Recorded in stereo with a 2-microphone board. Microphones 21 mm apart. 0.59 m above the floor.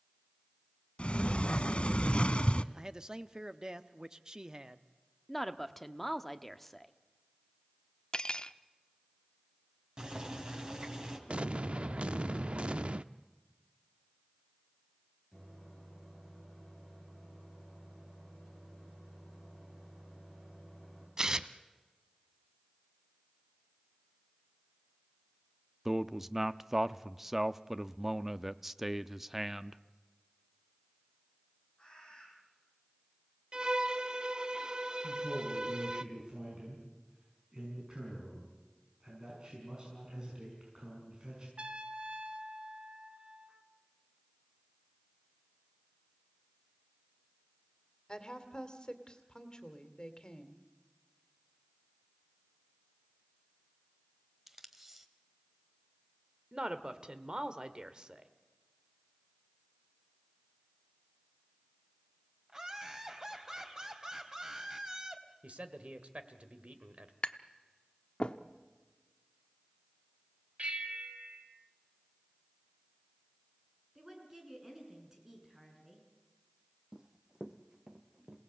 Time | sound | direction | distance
1.0 | a sliding door | 55° left (ahead or behind) | 0.7 m
2.7 | a man speaking | 25° right (ahead or behind) | 0.8 m
5.3 | a woman speaking | 10° left (ahead or behind) | 1.0 m
8.1 | cutlery clinking | 40° left (ahead or behind) | 0.5 m
10.0 | boiling | 40° right (ahead or behind) | 3 m
11.3 | an explosion | 55° right (ahead or behind) | 0.6 m
15.3 | a microwave | 5° right (ahead or behind) | 9 m
21.2 | tearing paper | 30° right (ahead or behind) | 0.8 m
25.9 | a man speaking | 10° right (ahead or behind) | 0.6 m
31.8 | a bird | 25° left (ahead or behind) | 8.5 m
33.5 | a violin | 35° right (ahead or behind) | 0.6 m
35.0 | a man speaking | 35° right (ahead or behind) | 6 m
41.6 | a trumpet | 55° right (ahead or behind) | 1.6 m
48.1 | a woman speaking | 40° left (ahead or behind) | 2.5 m
54.5 | tape being pulled | 15° right (ahead or behind) | 1.5 m
56.5 | a woman speaking | 40° right (ahead or behind) | 1.5 m
62.5 | laughter | 30° right (ahead or behind) | 3.5 m
65.4 | a man speaking | 70° right (ahead or behind) | 1.9 m
67.2 | tapping | 50° left (ahead or behind) | 1.0 m
70.6 | a bell | 75° right (ahead or behind) | 2.5 m
74.0 | a woman speaking | 15° right (ahead or behind) | 6.5 m
76.9 | running footsteps | 20° right (ahead or behind) | 1.2 m